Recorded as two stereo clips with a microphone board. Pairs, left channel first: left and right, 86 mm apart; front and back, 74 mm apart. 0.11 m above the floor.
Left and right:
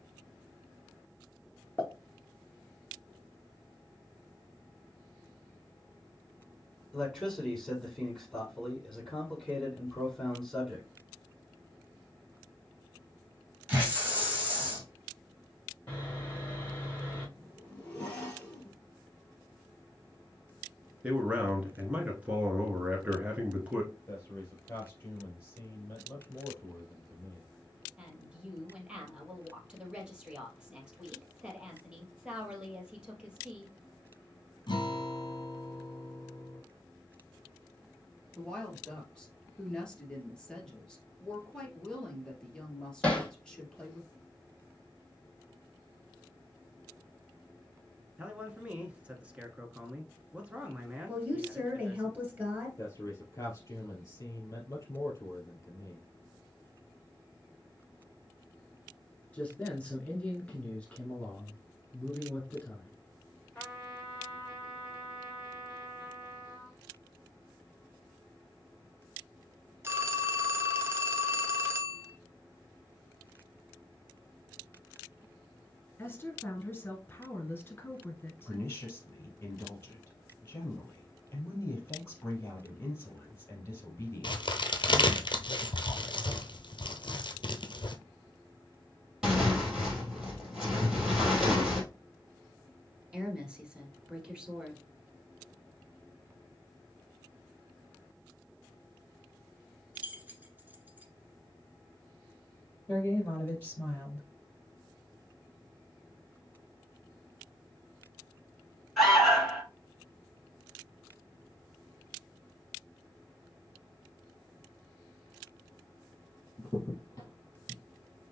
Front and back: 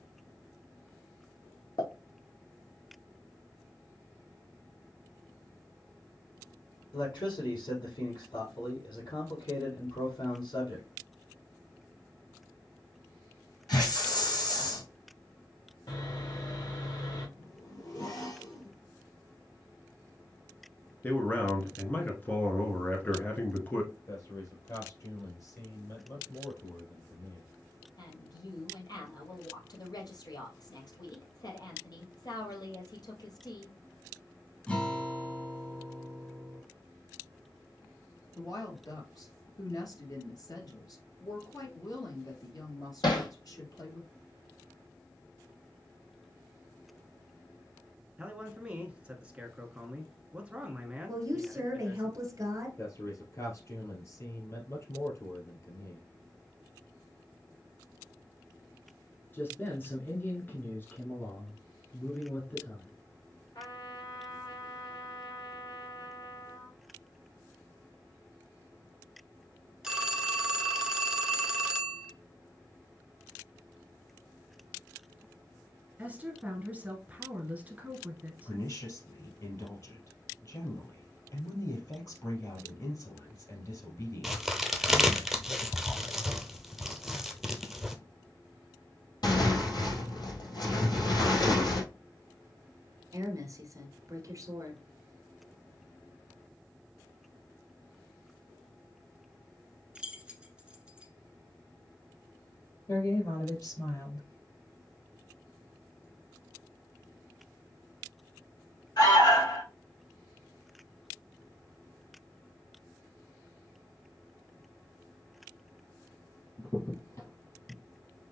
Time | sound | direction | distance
1.8 | a pop | 15° left | 2.5 m
6.9 | a man speaking | 5° left | 4 m
13.7 | a hiss | 15° right | 2 m
15.9 | sawing | 20° left | 3 m
17.4 | a zipper | 20° left | 2.5 m
21.0 | a man speaking | 35° right | 1.2 m
24.1 | a man speaking | 30° left | 2.5 m
28.0 | a woman speaking | 10° right | 2.5 m
34.7 | a guitar | 70° left | 1.2 m
38.4 | a woman speaking | 10° left | 2 m
43.0 | hammering | 15° left | 1.3 m
48.2 | a man speaking | 135° right | 1.1 m
51.1 | a woman speaking | 155° right | 2.0 m
52.8 | a man speaking | 45° left | 3 m
59.3 | a man speaking | 30° left | 1.2 m
63.5 | a trumpet | 20° left | 3.5 m
69.8 | a phone ringing | 105° right | 0.8 m
76.0 | a woman speaking | 130° left | 1.3 m
78.5 | a woman speaking | 30° left | 3 m
84.2 | a crack | 95° left | 0.7 m
89.2 | tearing paper | 5° right | 2.5 m
93.1 | a woman speaking | 170° right | 1.5 m
100.0 | keys jangling | 125° right | 0.9 m
102.9 | a woman speaking | 30° left | 3 m
109.0 | an alarm | straight ahead | 4 m
116.6 | a crack | 40° left | 2.5 m